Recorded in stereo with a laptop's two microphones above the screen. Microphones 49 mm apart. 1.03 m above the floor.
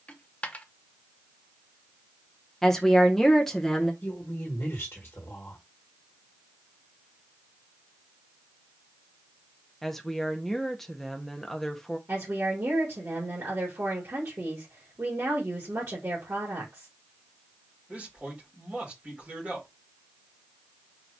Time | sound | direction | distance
0.1 | a dropped coin | 30° left (ahead or behind) | 0.5 m
2.6 | a woman speaking | 10° left (ahead or behind) | 0.8 m
4.0 | a woman speaking | 50° left (ahead or behind) | 1.3 m
9.8 | a woman speaking | 5° left (ahead or behind) | 0.6 m
12.1 | a woman speaking | 60° right (ahead or behind) | 1.7 m
17.9 | a man speaking | 35° right (ahead or behind) | 3.5 m